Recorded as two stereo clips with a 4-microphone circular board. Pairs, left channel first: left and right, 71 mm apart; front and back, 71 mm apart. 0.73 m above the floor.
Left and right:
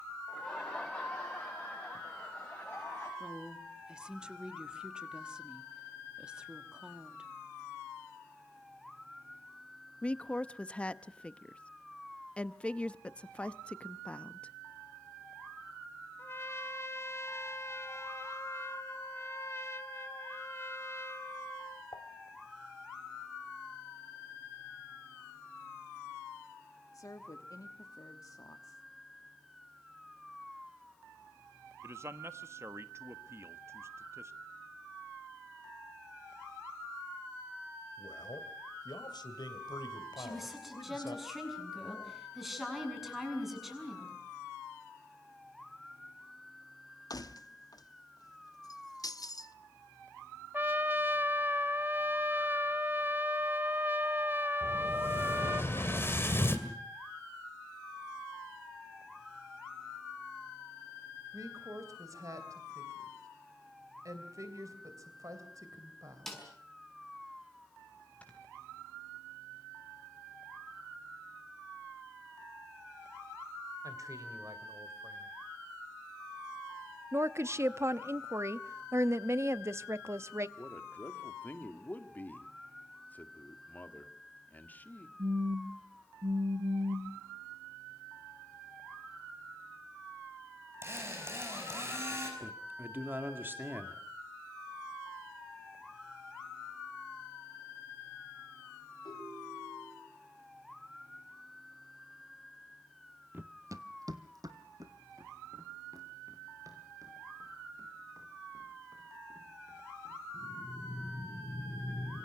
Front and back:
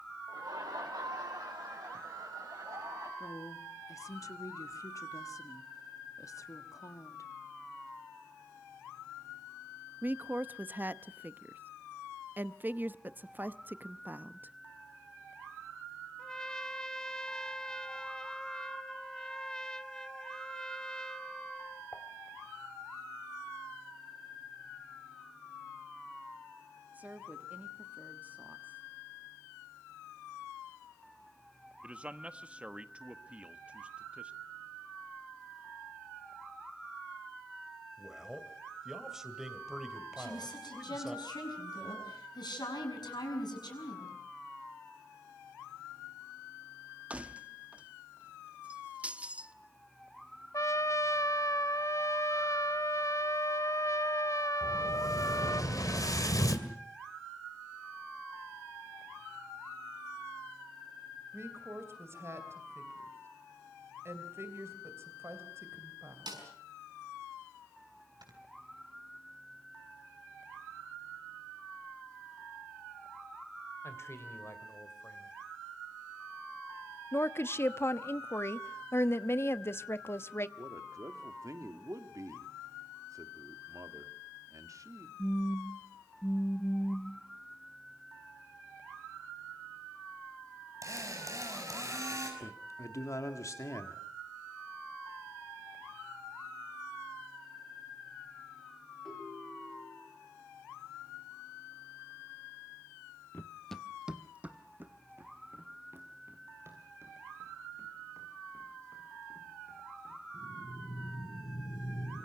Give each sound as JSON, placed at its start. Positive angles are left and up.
{"t": 0.3, "sound": "laughter", "azimuth_deg": 170, "distance_m": 2.5}
{"t": 3.2, "sound": "a woman speaking", "azimuth_deg": -15, "distance_m": 1.6}
{"t": 10.0, "sound": "a woman speaking", "azimuth_deg": 150, "distance_m": 0.7}
{"t": 16.2, "sound": "a trumpet", "azimuth_deg": 75, "distance_m": 1.0}
{"t": 21.9, "sound": "dishes clattering", "azimuth_deg": 65, "distance_m": 1.6}
{"t": 26.9, "sound": "a woman speaking", "azimuth_deg": 115, "distance_m": 1.2}
{"t": 31.8, "sound": "a man speaking", "azimuth_deg": -115, "distance_m": 1.0}
{"t": 38.0, "sound": "a man speaking", "azimuth_deg": 95, "distance_m": 3.0}
{"t": 40.2, "sound": "a woman speaking", "azimuth_deg": -5, "distance_m": 7.0}
{"t": 47.1, "sound": "keys jangling", "azimuth_deg": 110, "distance_m": 0.8}
{"t": 50.5, "sound": "a trumpet", "azimuth_deg": -35, "distance_m": 0.6}
{"t": 54.6, "sound": "an explosion", "azimuth_deg": 30, "distance_m": 2.0}
{"t": 61.3, "sound": "a woman speaking", "azimuth_deg": -130, "distance_m": 3.0}
{"t": 66.3, "sound": "a snare drum", "azimuth_deg": 175, "distance_m": 5.5}
{"t": 68.2, "sound": "snoring", "azimuth_deg": 160, "distance_m": 4.0}
{"t": 73.8, "sound": "a man speaking", "azimuth_deg": -50, "distance_m": 2.5}
{"t": 77.1, "sound": "a woman speaking", "azimuth_deg": -50, "distance_m": 0.8}
{"t": 80.6, "sound": "a man speaking", "azimuth_deg": 150, "distance_m": 1.8}
{"t": 85.2, "sound": "a phone buzzing", "azimuth_deg": -95, "distance_m": 1.1}
{"t": 90.8, "sound": "a drill", "azimuth_deg": -145, "distance_m": 6.0}
{"t": 92.4, "sound": "a man speaking", "azimuth_deg": -35, "distance_m": 1.9}
{"t": 99.0, "sound": "a ringtone", "azimuth_deg": 85, "distance_m": 2.5}
{"t": 103.3, "sound": "running footsteps", "azimuth_deg": -45, "distance_m": 0.9}
{"t": 110.3, "sound": "breathing", "azimuth_deg": 25, "distance_m": 5.5}